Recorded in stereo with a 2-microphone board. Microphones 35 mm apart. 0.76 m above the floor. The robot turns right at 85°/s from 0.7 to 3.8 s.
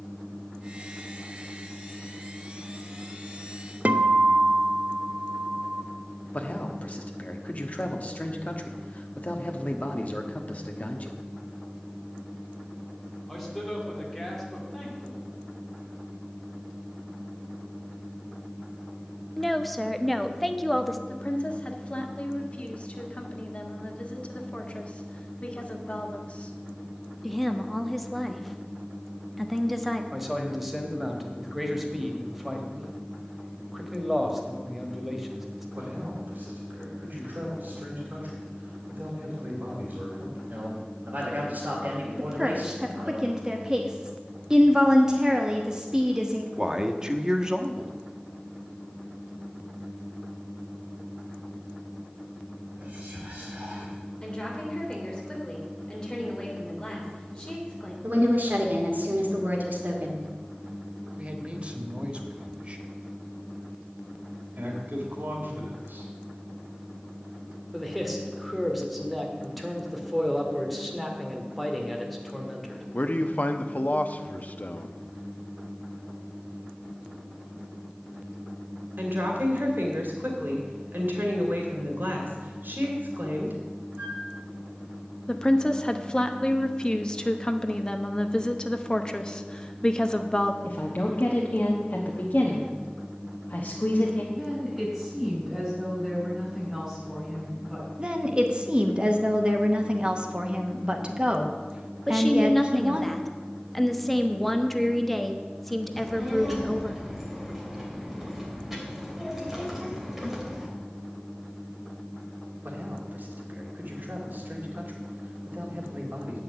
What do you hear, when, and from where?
3.9 s a guitar: 50° right (ahead or behind), 0.5 m
6.3 s a man speaking: 45° left (ahead or behind), 1.2 m
13.3 s a man speaking: 5° left (ahead or behind), 2.5 m
19.4 s a woman speaking: 5° left (ahead or behind), 0.6 m
21.1 s a woman speaking: 40° left (ahead or behind), 1.4 m
27.2 s a woman speaking: 5° left (ahead or behind), 0.8 m
30.1 s a man speaking: 5° right (ahead or behind), 1.4 m
35.8 s a man speaking: 60° right (ahead or behind), 3.5 m
40.5 s a man speaking: 55° right (ahead or behind), 3 m
42.2 s a woman speaking: 20° right (ahead or behind), 0.8 m
46.6 s a man speaking: 20° right (ahead or behind), 1.0 m
52.8 s whispering: 40° right (ahead or behind), 2 m
54.2 s a woman speaking: 25° left (ahead or behind), 3 m
58.0 s a woman speaking: 60° right (ahead or behind), 2 m
61.2 s a man speaking: 35° right (ahead or behind), 1.3 m
64.5 s a man speaking: 80° right, 3.5 m
67.7 s a man speaking: centre (ahead or behind), 1.8 m
72.9 s a man speaking: 55° left (ahead or behind), 0.7 m
79.0 s a woman speaking: 80° right, 2.5 m
84.0 s a flute: 40° right (ahead or behind), 3 m
85.3 s a woman speaking: 25° left (ahead or behind), 0.8 m
90.6 s a woman speaking: 55° left (ahead or behind), 1.1 m
94.3 s a woman speaking: centre (ahead or behind), 5 m
98.0 s a woman speaking: 30° right (ahead or behind), 1.0 m
102.1 s a woman speaking: 5° left (ahead or behind), 0.9 m
106.0 s a child speaking: 10° right (ahead or behind), 3 m
112.6 s a man speaking: 65° right (ahead or behind), 2 m